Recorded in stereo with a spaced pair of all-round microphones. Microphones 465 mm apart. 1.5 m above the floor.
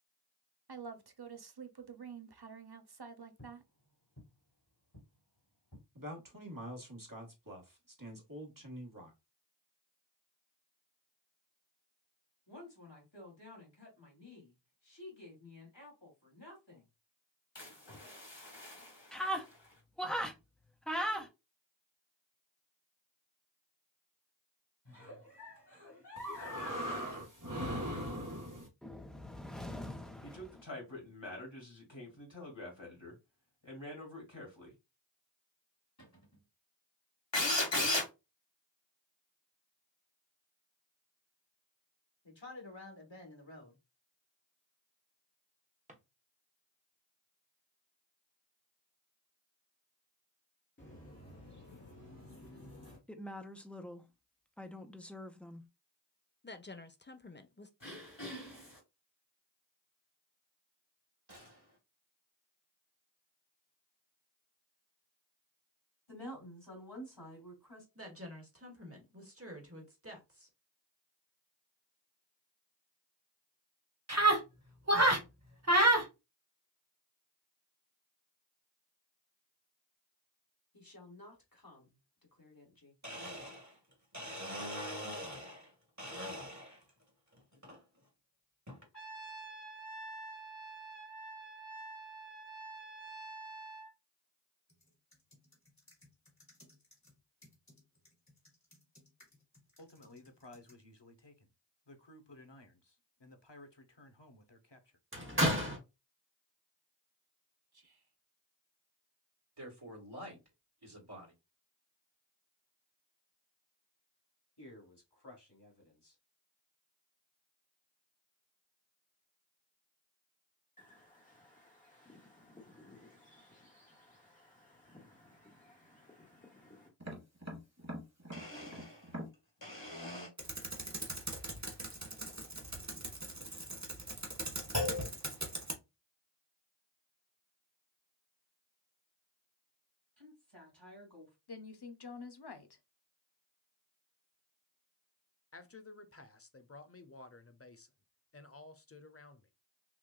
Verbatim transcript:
I love to go to sleep with the rain pattering outside like that. About twenty miles from Scotts Bluff stands Old Chimney Rock. Once when I fell down and cut my knee, she gave me an apple for nothing. Ah! Wah! Ah! He took the typewritten matter just as it came from the telegraph editor and ran over it carefully. They trotted around a bend in the road. It matters little. I don't deserve them. That generous temperament was... The mountains on one side were crusted. That generous temperament was stirred to its depths. Ah! Wah! Ah! He shall not come, declared Angie. Ultimately, the prize was usually taken. The crew put in irons, and the pirates returned home with their capture. J. Therefore, light is a body. Here was crushing evidence. Can satire go? Then you think John is right? After the repast, they brought me water in a basin, and all stood around me.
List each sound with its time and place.
0.7 s a woman speaking: 60° right (ahead or behind), 0.6 m
3.4 s footsteps: 40° left (ahead or behind), 2 m; by 5.8 s 60° left (ahead or behind), 3 m
6.0 s a man speaking: 50° right (ahead or behind), 1.2 m
12.5 s a woman speaking: 75° left (ahead or behind), 2.5 m
17.6 s a splash: 75° left (ahead or behind), 1.5 m
19.1 s a scream: centre (ahead or behind), 0.8 m
24.9 s a giggle: 70° left (ahead or behind), 3 m
26.2 s breathing: 45° right (ahead or behind), 1.1 m
28.8 s a whoosh: centre (ahead or behind), 0.6 m
30.2 s a man speaking: 85° left, 2 m
36.0 s a cupboard door: 55° left (ahead or behind), 2 m
37.3 s a drill: 75° left (ahead or behind), 1.1 m
42.2 s a man speaking: 85° left, 1.4 m
45.9 s a drawer: 15° right (ahead or behind), 0.7 m
50.8 s footsteps: 25° left (ahead or behind), 1.6 m; by 53.0 s 55° left (ahead or behind), 2.5 m
53.1 s a woman speaking: 5° left (ahead or behind), 0.6 m
56.4 s a woman speaking: 25° left (ahead or behind), 0.5 m
57.8 s throat clearing: 80° left, 3 m
61.3 s a gunshot: 65° right (ahead or behind), 1.5 m
66.1 s a woman speaking: 75° left (ahead or behind), 3 m
68.0 s a woman speaking: 30° right (ahead or behind), 1.4 m
74.1 s a scream: 35° right (ahead or behind), 1.4 m
80.7 s a woman speaking: 50° left (ahead or behind), 1.5 m
83.0 s a blender: 40° right (ahead or behind), 1.5 m
88.9 s a trumpet: 45° left (ahead or behind), 2 m
94.7 s typing on a keyboard: 55° left (ahead or behind), 1.9 m
99.8 s a man speaking: 70° left (ahead or behind), 0.9 m
105.1 s a door slam: 25° right (ahead or behind), 1.3 m
107.7 s whispering: 60° right (ahead or behind), 0.7 m
109.6 s a man speaking: 65° right (ahead or behind), 2.0 m
114.6 s a man speaking: 65° left (ahead or behind), 1.6 m
120.8 s a bird: 20° left (ahead or behind), 1.0 m
127.0 s tapping: 40° right (ahead or behind), 0.9 m
128.3 s a blender: 85° left, 1.5 m
130.4 s typing on a keyboard: 40° right (ahead or behind), 0.8 m
134.7 s a clunk: 70° right (ahead or behind), 2.5 m
140.2 s a woman speaking: 85° right, 2 m
141.5 s a woman speaking: 60° left (ahead or behind), 0.7 m
145.5 s a man speaking: 35° left (ahead or behind), 0.5 m